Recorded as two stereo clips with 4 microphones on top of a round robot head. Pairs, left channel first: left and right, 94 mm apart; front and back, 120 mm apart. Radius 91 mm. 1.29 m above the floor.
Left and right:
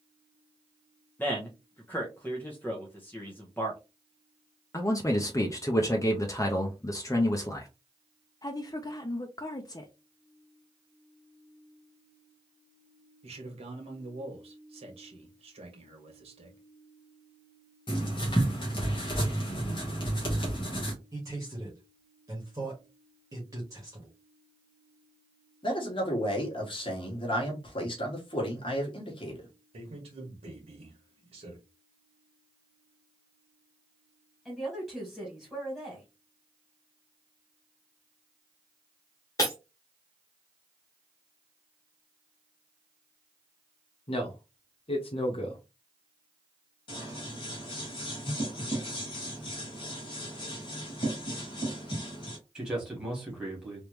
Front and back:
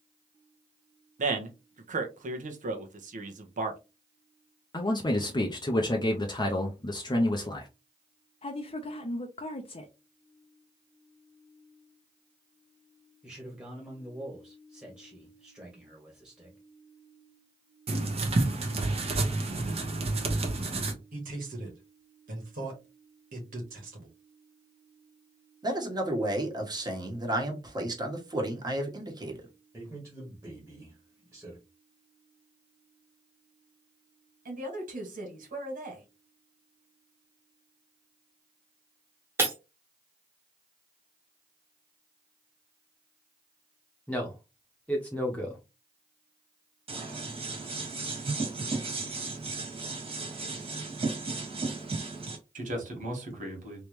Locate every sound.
1.2 s a man speaking: 165° left, 1.0 m
4.7 s a man speaking: 45° left, 0.6 m
8.4 s a woman speaking: 40° left, 0.6 m
13.2 s a man speaking: 95° right, 1.6 m
17.9 s writing: 145° left, 1.0 m
21.1 s a man speaking: 160° right, 1.4 m
25.6 s a man speaking: 125° left, 1.4 m
29.7 s a man speaking: 100° right, 1.5 m
34.5 s a woman speaking: straight behind, 2 m
39.4 s breaking glass: 130° left, 1.0 m
44.1 s a man speaking: 80° left, 1.0 m
46.9 s scissors: 140° left, 1.7 m
52.5 s a man speaking: 175° right, 1.8 m